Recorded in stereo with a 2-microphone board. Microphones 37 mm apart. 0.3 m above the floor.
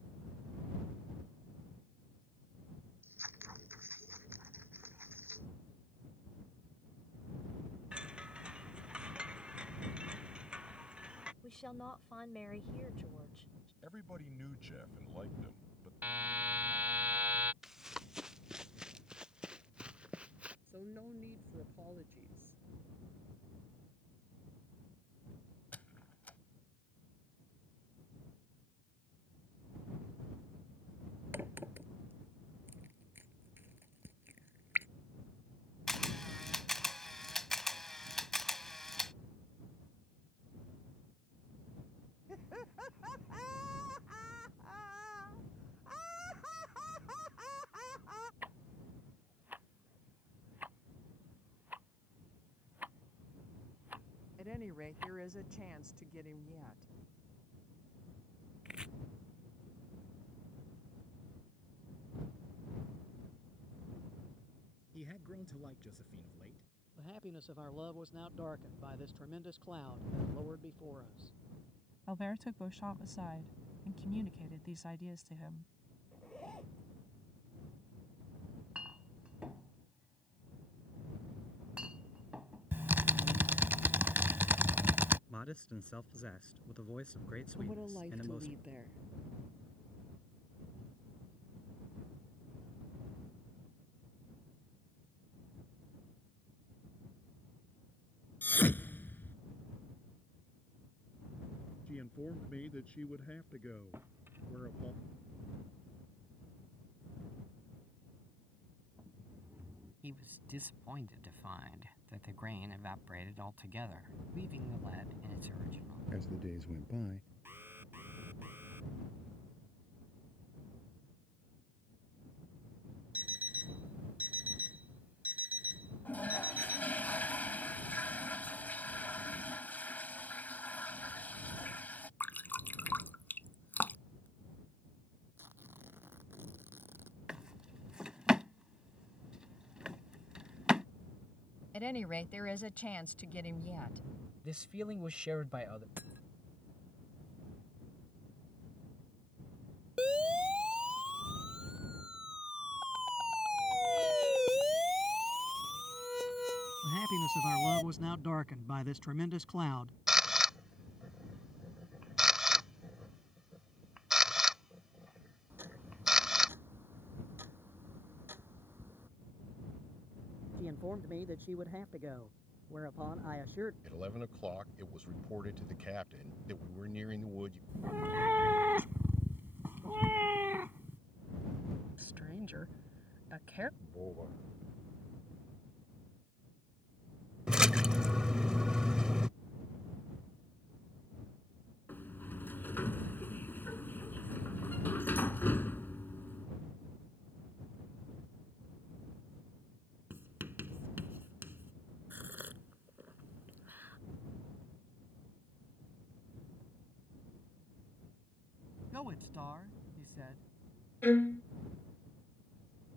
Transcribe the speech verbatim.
We shall not find Mary here, George. Everybody knew Jeff and liked him, but... So no need for apologies. At any rate, there is a chance to get him yet. He had grown to like Josephine of late. The happiness of our love was now darkened by this tremendous cloud that lowered before us. Albert took Beauchamp aside and communicated these ideas to him. Modest and self-possessed, with a voice of great sweetness and emotion. What a life to lead there. She informed me that she would have to go, whereupon... He was disappointed to find that the grain evaporated altogether, leaving the lead in its original. As the days went by, At any rate, there is a chance to get him yet. This feeling was shared by others. The happiness of our love was now darkened by this tremendous cloud. She informed me that she would have to go, whereupon I assured... At eleven o'clock, it was reported to the captain that we were nearing the wood... Stranger, a car... Boba. Go it, Star, he said.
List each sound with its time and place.
3.0 s scissors: 80° right
7.9 s a chime: 25° right (ahead or behind)
11.4 s a woman speaking: 15° left (ahead or behind)
13.8 s a man speaking: centre (ahead or behind)
16.0 s a buzzer: 60° right (ahead or behind)
17.6 s running footsteps: 10° right (ahead or behind); by 20.6 s 35° right (ahead or behind)
20.7 s a woman speaking: 75° right (ahead or behind)
25.7 s a squeak: 50° left (ahead or behind)
31.3 s a crack: 70° right (ahead or behind)
35.9 s a camera shutter: 10° left (ahead or behind)
42.3 s laughter: 15° right (ahead or behind)
48.4 s ticking: 50° right (ahead or behind)
54.4 s a woman speaking: 20° right (ahead or behind)
58.6 s chopping: 20° right (ahead or behind)
64.9 s a man speaking: 10° left (ahead or behind)
67.0 s a man speaking: 25° right (ahead or behind)
72.1 s a woman speaking: 5° right (ahead or behind)
76.1 s a zipper: 25° left (ahead or behind)
78.4 s a clink: 30° right (ahead or behind)
82.7 s typing on a keyboard: 65° right (ahead or behind)
85.3 s a man speaking: 30° left (ahead or behind)
87.6 s a woman speaking: 30° right (ahead or behind)
98.4 s a thud: 60° left (ahead or behind)
101.9 s a man speaking: 35° left (ahead or behind)
103.9 s a drawer: 80° right
110.0 s a man speaking: 60° right (ahead or behind)
116.1 s a man speaking: 5° right (ahead or behind)
117.5 s an alarm: 80° right
123.1 s an alarm clock: 50° right (ahead or behind)
126.0 s a toilet flushing: 50° left (ahead or behind)
132.2 s dripping: 60° left (ahead or behind)
135.4 s tearing paper: 80° right
137.3 s a drawer: 25° right (ahead or behind)
141.7 s a woman speaking: 45° left (ahead or behind)
144.4 s a man speaking: 30° right (ahead or behind)
146.0 s breaking glass: 55° right (ahead or behind)
150.0 s a siren: 25° right (ahead or behind); by 157.8 s 5° left (ahead or behind)
156.8 s a man speaking: 15° right (ahead or behind)
160.1 s a camera shutter: 15° right (ahead or behind)
165.5 s ticking: 80° right
170.6 s a man speaking: 55° right (ahead or behind)
173.8 s a man speaking: 30° right (ahead or behind)
177.7 s a cat meowing: 70° right (ahead or behind)
182.0 s a woman speaking: 50° right (ahead or behind)
183.8 s a man speaking: 65° left (ahead or behind)
187.5 s a splash: 20° right (ahead or behind)
191.9 s a sliding door: 65° left (ahead or behind)
200.1 s writing: 80° right
202.1 s a gasp: 65° right (ahead or behind)
208.9 s a man speaking: 60° right (ahead or behind)
211.0 s a violin: 65° left (ahead or behind)